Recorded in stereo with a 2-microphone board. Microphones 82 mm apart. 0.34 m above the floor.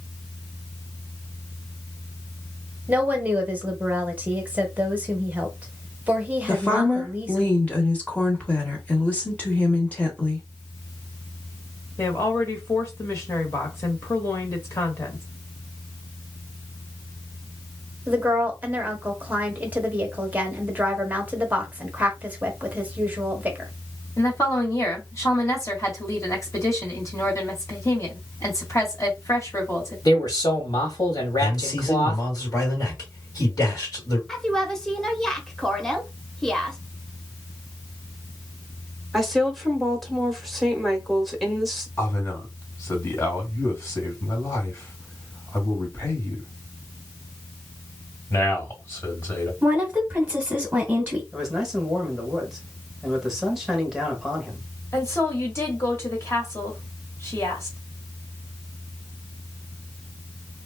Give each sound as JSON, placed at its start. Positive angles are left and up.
{"t": 2.9, "sound": "a woman speaking", "side_deg": -20, "distance_m": 0.8}
{"t": 6.5, "sound": "a woman speaking", "side_deg": 20, "distance_m": 1.0}
{"t": 12.0, "sound": "a woman speaking", "side_deg": 35, "distance_m": 1.1}
{"t": 18.1, "sound": "a woman speaking", "side_deg": -20, "distance_m": 0.9}
{"t": 24.2, "sound": "a woman speaking", "side_deg": 40, "distance_m": 1.5}
{"t": 30.1, "sound": "a man speaking", "side_deg": 55, "distance_m": 1.4}
{"t": 31.4, "sound": "a man speaking", "side_deg": 45, "distance_m": 1.8}
{"t": 34.3, "sound": "a woman speaking", "side_deg": 5, "distance_m": 0.9}
{"t": 39.1, "sound": "a woman speaking", "side_deg": 0, "distance_m": 1.0}
{"t": 42.0, "sound": "a man speaking", "side_deg": 40, "distance_m": 1.9}
{"t": 48.3, "sound": "a man speaking", "side_deg": 30, "distance_m": 1.9}
{"t": 49.6, "sound": "a woman speaking", "side_deg": -15, "distance_m": 1.1}
{"t": 51.3, "sound": "a man speaking", "side_deg": -5, "distance_m": 1.1}
{"t": 54.9, "sound": "a woman speaking", "side_deg": 35, "distance_m": 1.5}